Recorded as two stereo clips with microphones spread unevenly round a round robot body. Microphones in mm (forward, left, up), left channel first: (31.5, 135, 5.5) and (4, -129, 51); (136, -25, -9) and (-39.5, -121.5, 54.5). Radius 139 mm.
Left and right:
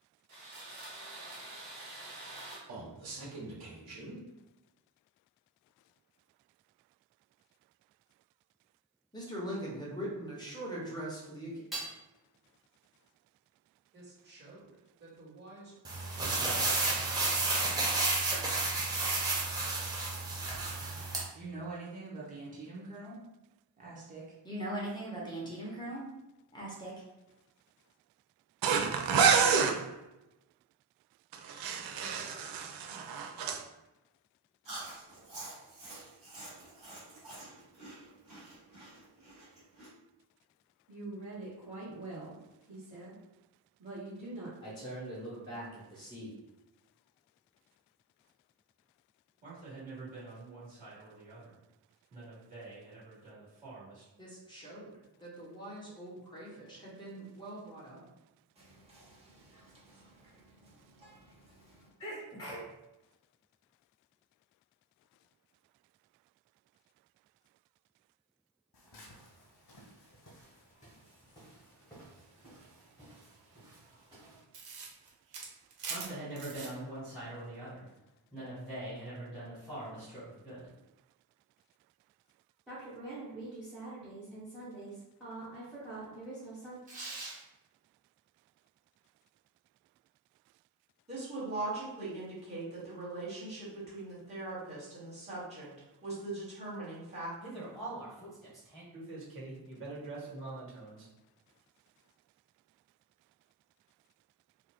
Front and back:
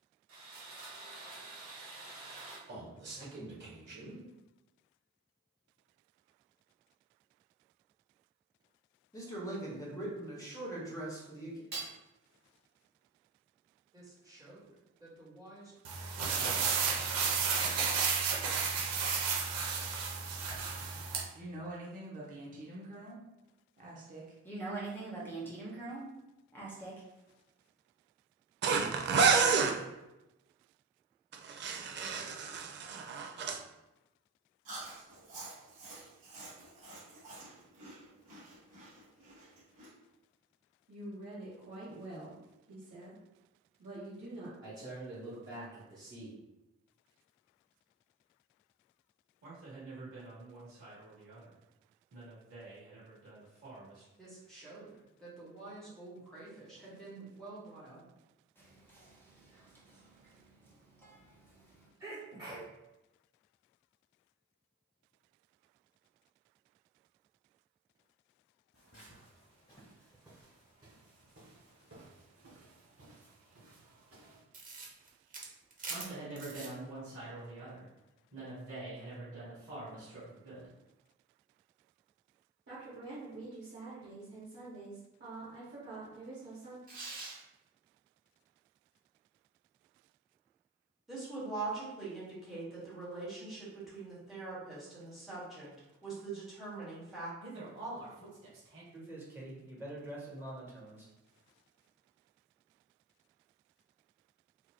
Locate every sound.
0.3 s sawing: 140° right, 1.6 m
2.7 s a man speaking: 115° right, 1.5 m
9.1 s a man speaking: 40° left, 0.9 m
11.7 s hammering: 165° left, 0.8 m
13.9 s a woman speaking: 65° right, 1.5 m
15.8 s crumpling: 175° right, 0.5 m
21.4 s a woman speaking: 130° right, 0.8 m
24.4 s a woman speaking: 50° left, 0.8 m
28.6 s a zipper: 105° right, 0.5 m
34.6 s chewing: 160° right, 1.9 m
40.9 s a woman speaking: 165° right, 1.8 m
44.6 s a man speaking: 120° left, 0.9 m
49.4 s a man speaking: 155° right, 1.9 m
54.2 s a woman speaking: 70° left, 1.0 m
58.5 s whispering: 25° right, 1.2 m
62.0 s a sneeze: 120° left, 1.0 m
68.7 s footsteps: 80° left, 1.0 m; by 74.4 s 170° right, 2.5 m
74.5 s a camera shutter: 95° right, 0.9 m
75.9 s a man speaking: 170° left, 2.0 m
82.7 s a woman speaking: 170° left, 1.0 m
86.9 s tearing paper: 135° right, 1.1 m
91.1 s a woman speaking: 35° right, 1.5 m
97.4 s a man speaking: 170° left, 1.5 m
98.9 s a man speaking: 60° right, 1.4 m